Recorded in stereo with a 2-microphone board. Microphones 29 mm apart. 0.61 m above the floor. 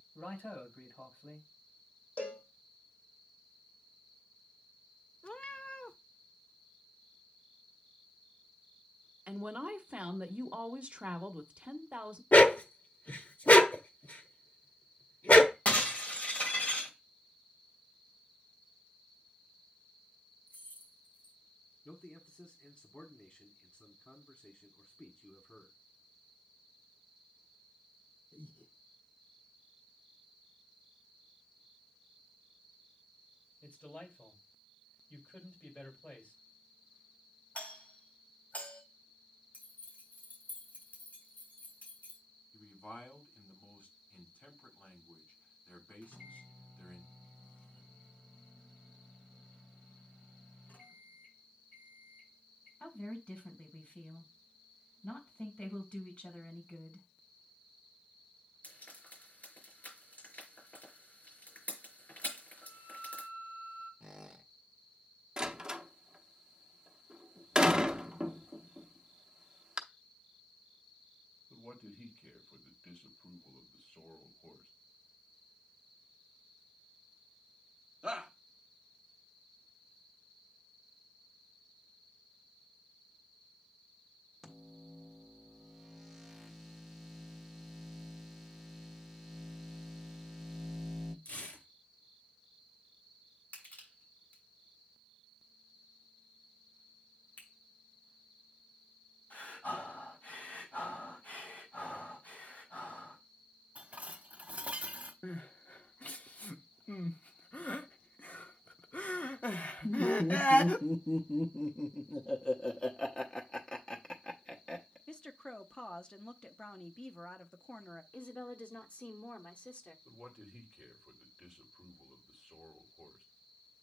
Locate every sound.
0.1 s a man speaking: 75° left (ahead or behind), 3.5 m
2.2 s a cowbell: 80° left, 4 m
5.2 s a cat meowing: 40° left (ahead or behind), 0.5 m
9.3 s a woman speaking: 50° right (ahead or behind), 0.9 m
12.3 s a dog barking: 65° left (ahead or behind), 0.8 m
15.7 s breaking glass: 60° left (ahead or behind), 2.0 m
20.5 s keys jangling: 80° left, 3 m
21.9 s a man speaking: 45° left (ahead or behind), 1.6 m
28.3 s breathing: 85° left, 6 m
33.6 s a man speaking: 55° left (ahead or behind), 3.5 m
37.5 s a doorbell: 65° left (ahead or behind), 5.5 m
39.5 s keys jangling: 80° left, 3 m
42.5 s a man speaking: 70° left (ahead or behind), 4 m
46.0 s a microwave: 80° left, 5 m
52.8 s a woman speaking: 45° left (ahead or behind), 3 m
58.6 s frying: 70° left (ahead or behind), 4.5 m
62.6 s a flute: 80° left, 6 m
64.0 s a squeak: 25° right (ahead or behind), 1.0 m
65.4 s a door slam: 30° right (ahead or behind), 0.7 m
71.5 s a man speaking: 35° left (ahead or behind), 2.5 m
78.0 s a shout: 35° right (ahead or behind), 0.9 m
84.4 s a microwave: centre (ahead or behind), 1.5 m
91.2 s tearing paper: 70° left (ahead or behind), 3 m
93.5 s crushing: 70° left (ahead or behind), 3 m
97.4 s a finger snap: 80° left, 3.5 m
99.3 s breathing: 65° left (ahead or behind), 5.5 m
103.8 s dishes clattering: 65° right (ahead or behind), 1.0 m
105.2 s crying: 60° left (ahead or behind), 0.6 m
109.8 s laughter: 30° left (ahead or behind), 0.9 m
115.1 s a woman speaking: 30° left (ahead or behind), 0.7 m
118.1 s a woman speaking: 55° left (ahead or behind), 1.0 m
120.0 s a man speaking: 5° left (ahead or behind), 2 m